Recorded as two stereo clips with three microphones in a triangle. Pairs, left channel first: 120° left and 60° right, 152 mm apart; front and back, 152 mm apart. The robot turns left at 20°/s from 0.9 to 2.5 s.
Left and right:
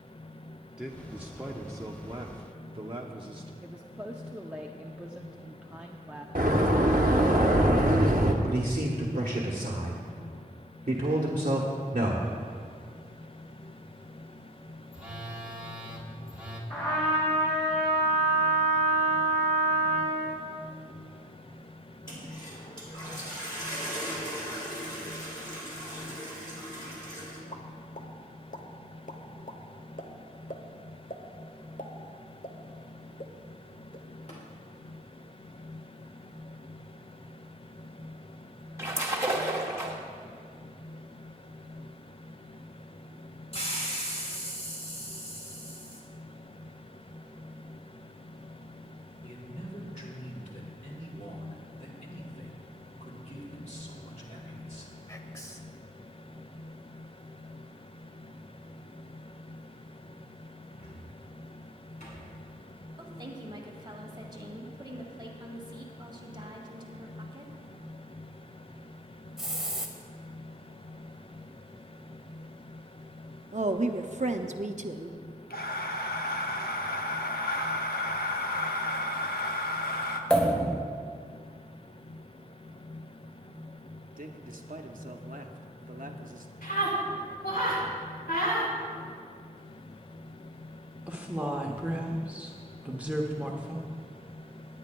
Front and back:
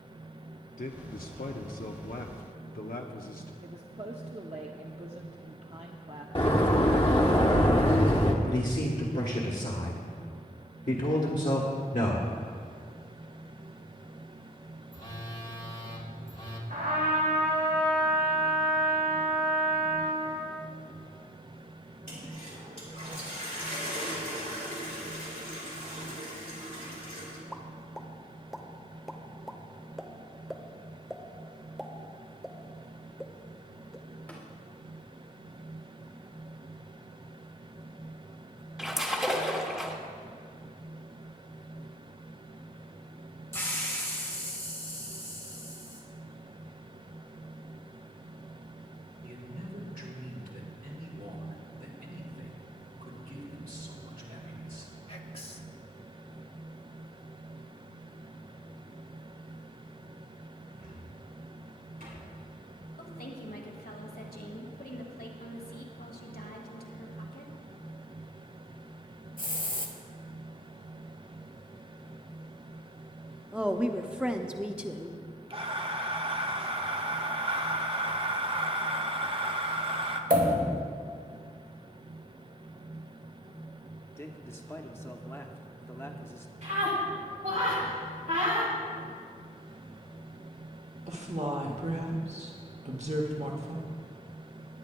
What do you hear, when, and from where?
0.8 s a man speaking: 25° left, 0.6 m; by 3.5 s 5° right, 0.6 m
3.6 s a woman speaking: 140° right, 0.6 m
6.3 s a door slam: 50° right, 1.0 m
8.4 s a man speaking: 30° right, 1.1 m
14.9 s a phone buzzing: 20° left, 1.6 m
16.7 s a trumpet: 175° right, 3.5 m
22.1 s a toilet flushing: straight behind, 2.5 m
27.5 s a pop: 90° left, 0.8 m
34.3 s tapping: 80° left, 2.5 m
38.8 s a splash: 100° right, 1.2 m
43.5 s a hiss: 75° left, 1.7 m
49.2 s a man speaking: 160° left, 1.9 m
55.1 s whispering: 50° left, 0.9 m
60.7 s a cupboard door: 155° left, 4.5 m
63.0 s a woman speaking: straight ahead, 1.2 m
69.4 s a hiss: 25° left, 1.0 m
73.5 s a woman speaking: 100° right, 0.6 m
75.5 s breathing: 125° left, 0.6 m
80.3 s a pop: 155° right, 1.1 m
84.2 s a man speaking: 70° right, 0.8 m
86.6 s a scream: 140° left, 4.5 m
91.1 s a woman speaking: 140° right, 0.8 m